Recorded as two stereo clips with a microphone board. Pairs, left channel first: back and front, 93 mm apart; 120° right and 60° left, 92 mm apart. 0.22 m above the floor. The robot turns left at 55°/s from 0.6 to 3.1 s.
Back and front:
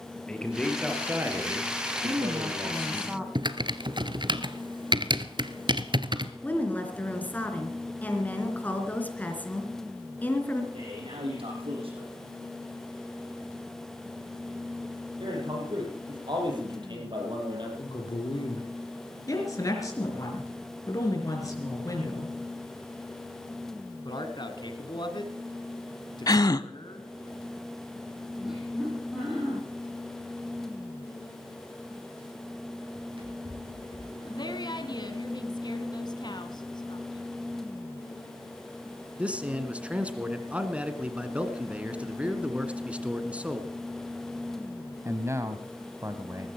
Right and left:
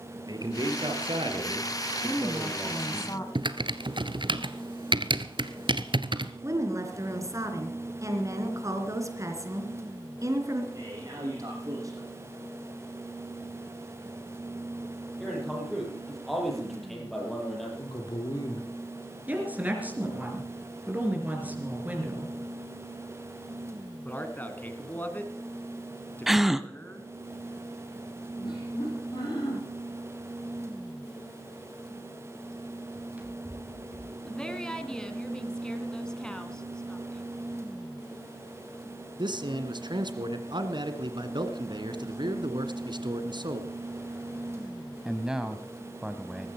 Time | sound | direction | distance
0.3 | a man speaking | 100° left | 3.5 m
2.0 | a woman speaking | 15° right | 2.0 m
3.4 | typing on a keyboard | 35° left | 0.9 m
6.4 | a woman speaking | 110° left | 3 m
10.7 | a man speaking | 10° left | 8.5 m
15.2 | a man speaking | 30° right | 7.5 m
17.8 | a man speaking | 155° right | 3.5 m
19.3 | a woman speaking | 130° left | 4 m
24.1 | a man speaking | 175° left | 2.5 m
26.3 | a gasp | 145° left | 0.7 m
28.4 | laughter | 85° right | 7 m
32.9 | running footsteps | 15° right | 7 m
34.2 | a woman speaking | 160° left | 2 m
39.2 | a man speaking | 75° left | 1.9 m
45.0 | a man speaking | 15° right | 1.2 m